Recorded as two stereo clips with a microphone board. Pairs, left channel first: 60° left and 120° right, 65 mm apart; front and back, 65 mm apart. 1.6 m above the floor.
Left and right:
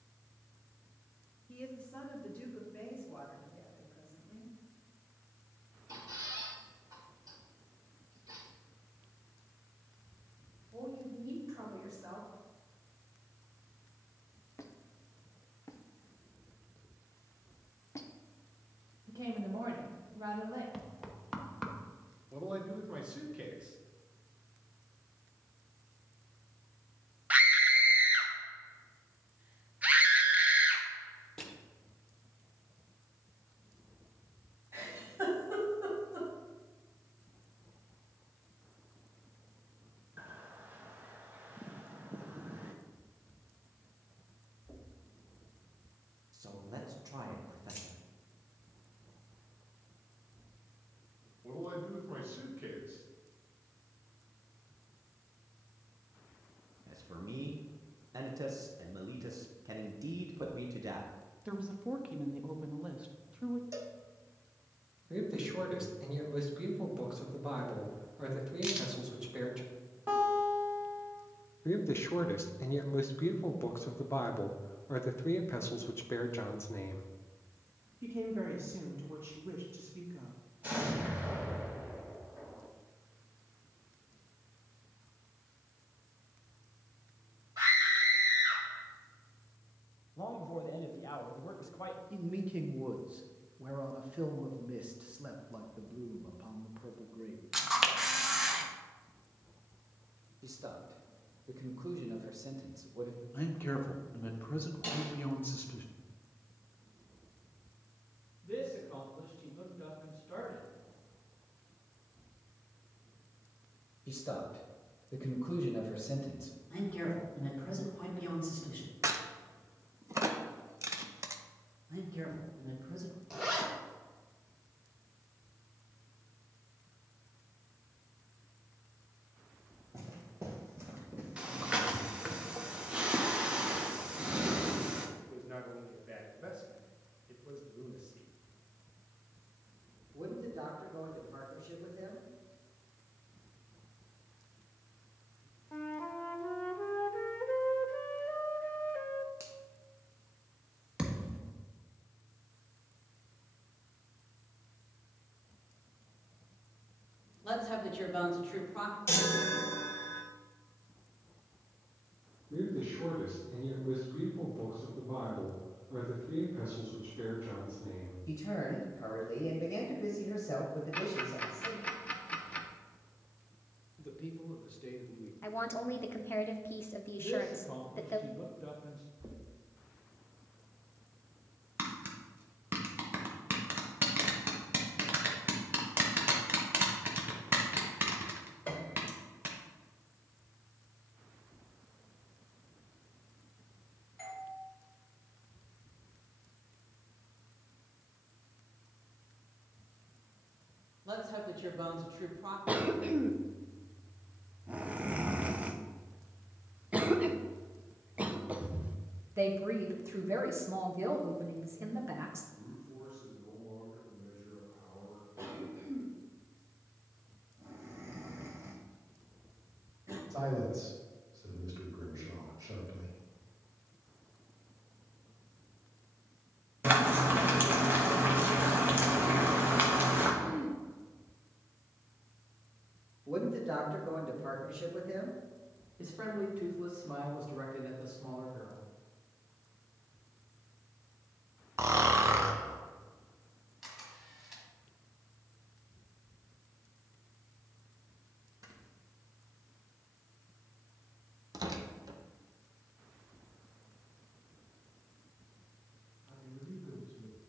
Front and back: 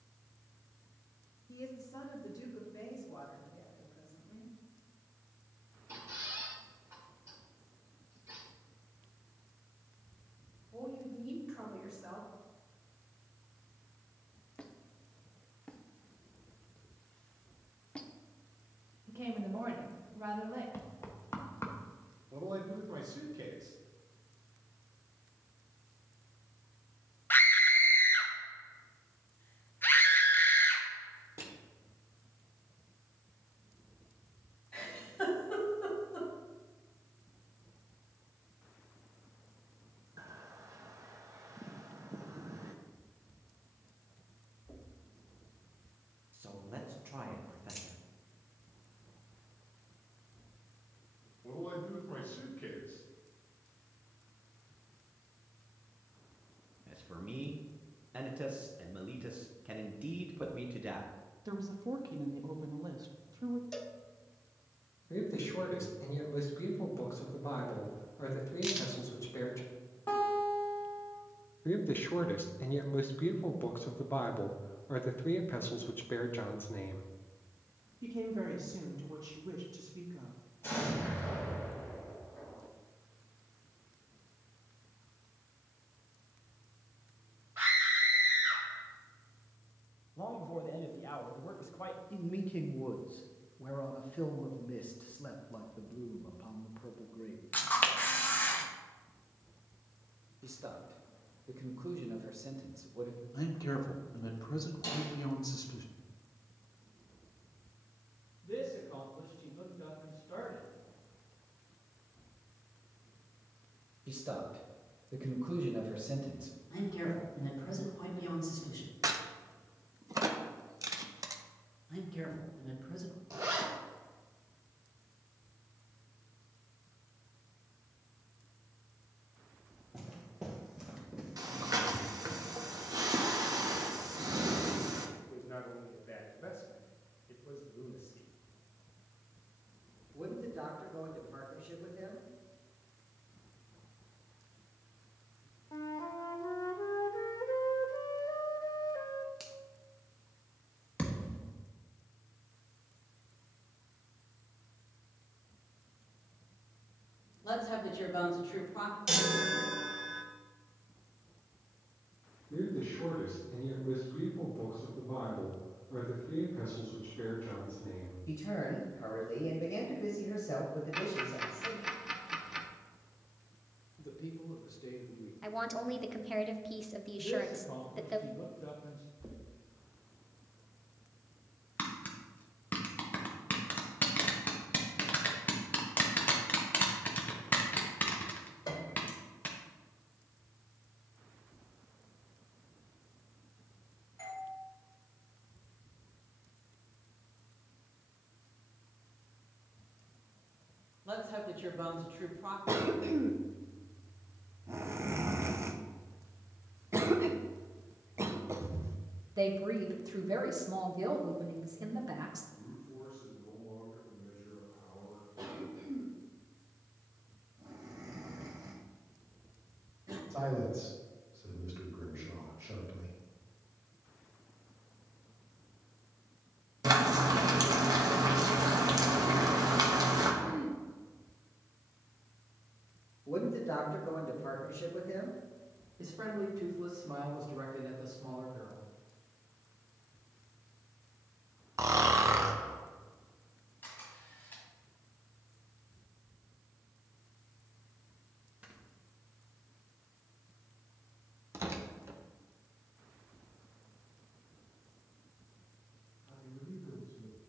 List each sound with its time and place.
1.5 s a woman speaking: 10° right, 0.9 m; by 4.5 s 5° right, 3.5 m
5.9 s a squeak: 135° right, 2.5 m
10.7 s a woman speaking: 105° right, 2 m
14.6 s a squeak: 65° left, 0.6 m
19.1 s a woman speaking: 135° right, 1.7 m
20.7 s knocking: 25° right, 0.8 m
22.3 s a man speaking: 170° left, 1.3 m
27.3 s a scream: 55° right, 0.5 m
31.4 s crushing: 140° left, 1.1 m
34.7 s a giggle: 70° right, 3 m
40.2 s a bird: 175° right, 0.7 m
44.6 s knocking: 40° right, 2.5 m
46.3 s a man speaking: 125° right, 1.3 m
47.7 s a dropped coin: 90° left, 1.5 m
51.4 s a man speaking: 65° right, 1.8 m
56.9 s a man speaking: 115° right, 0.8 m
61.5 s a woman speaking: 170° left, 0.8 m
63.7 s a cowbell: 80° right, 0.5 m
65.1 s a man speaking: 40° right, 1.7 m
68.6 s a crack: 140° right, 1.1 m
70.1 s a guitar: 60° right, 2 m
71.7 s a man speaking: 40° left, 0.7 m
78.0 s a woman speaking: 165° right, 1.6 m
80.6 s an explosion: 55° right, 2.5 m
87.6 s a scream: 135° right, 1.8 m
90.2 s a man speaking: 40° left, 0.9 m
92.1 s a man speaking: 60° right, 0.7 m
97.5 s a camera shutter: 40° right, 0.8 m
100.4 s a man speaking: 145° right, 1.0 m
103.3 s a woman speaking: 5° left, 0.9 m
104.8 s a snare drum: 5° right, 3 m
108.4 s a man speaking: 5° right, 3 m
114.1 s a man speaking: 130° left, 1.1 m
116.7 s a woman speaking: 10° right, 3.5 m
119.0 s a crack: 155° right, 0.6 m
121.9 s a woman speaking: 90° right, 1.9 m
123.3 s a zipper: 160° left, 1.8 m
129.9 s footsteps: 95° right, 2.5 m; by 132.4 s 145° left, 1.7 m
131.4 s breathing: 170° left, 0.9 m
135.2 s a man speaking: 50° right, 1.1 m
140.1 s a man speaking: 120° right, 2 m
145.7 s a flute: 5° right, 0.5 m
149.4 s a finger snap: 95° right, 1.0 m
151.0 s a thud: 55° right, 1.1 m
157.4 s a woman speaking: 15° right, 1.8 m
159.1 s a chime: 100° left, 1.0 m
162.5 s a man speaking: 60° right, 3.5 m
168.3 s a man speaking: 10° left, 1.3 m
170.9 s ticking: 105° left, 0.7 m
174.0 s a man speaking: 5° right, 1.3 m
175.4 s a woman speaking: 85° left, 0.6 m
177.2 s a man speaking: 20° right, 0.8 m
179.2 s knocking: 145° right, 1.0 m
181.8 s tapping: 65° right, 1.0 m
188.7 s a piano: 5° right, 0.9 m
194.2 s a doorbell: 25° right, 2 m
201.1 s a woman speaking: 125° right, 1.3 m
202.7 s a cough: 175° right, 0.6 m
209.4 s a woman speaking: 165° right, 1.2 m
212.5 s a man speaking: 55° right, 3.5 m
215.4 s a cough: 165° right, 1.7 m
220.3 s a man speaking: 140° right, 2.5 m
226.8 s frying: 175° right, 1.0 m
230.4 s throat clearing: straight behind, 1.3 m
233.3 s a man speaking: 45° right, 2 m
236.0 s a man speaking: 175° left, 1.8 m
241.8 s snoring: 155° right, 0.6 m
243.8 s a camera shutter: 35° right, 1.8 m
248.6 s snoring: 120° right, 1.3 m
251.5 s tearing paper: 130° right, 0.7 m
256.3 s a man speaking: 40° right, 3 m